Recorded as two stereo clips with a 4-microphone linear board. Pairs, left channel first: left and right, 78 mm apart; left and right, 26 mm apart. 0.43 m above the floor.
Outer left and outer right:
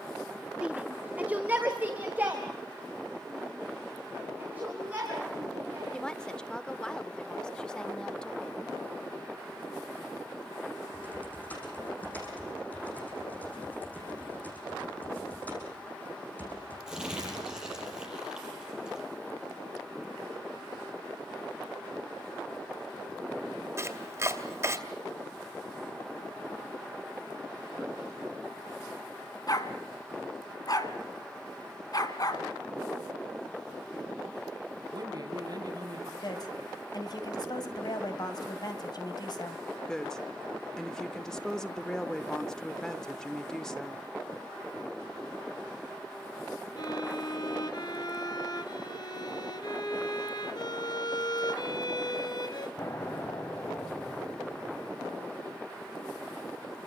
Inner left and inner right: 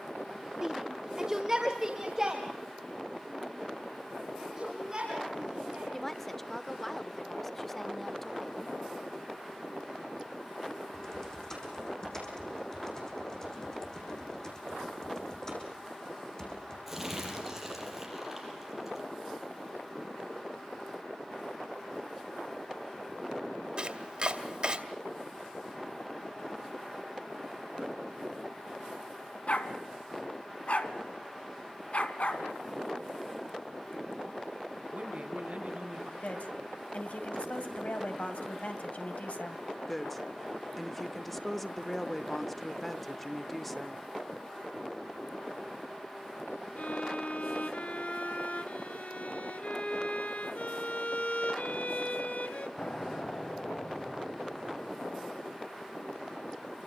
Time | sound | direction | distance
0.6 | a shout | 15° right (ahead or behind) | 1.0 m
5.9 | a woman speaking | 10° left (ahead or behind) | 0.8 m
10.9 | typing on a keyboard | 20° left (ahead or behind) | 5.5 m
16.9 | crumpling | 10° right (ahead or behind) | 5.5 m
23.8 | chopping | 40° right (ahead or behind) | 2 m
29.5 | a dog barking | 55° left (ahead or behind) | 1.7 m
34.9 | a woman speaking | 55° right (ahead or behind) | 4.5 m
36.2 | a woman speaking | 60° left (ahead or behind) | 3 m
39.9 | a woman speaking | 5° left (ahead or behind) | 0.8 m
46.8 | a violin | 65° left (ahead or behind) | 1.3 m
52.8 | an explosion | 45° left (ahead or behind) | 1.9 m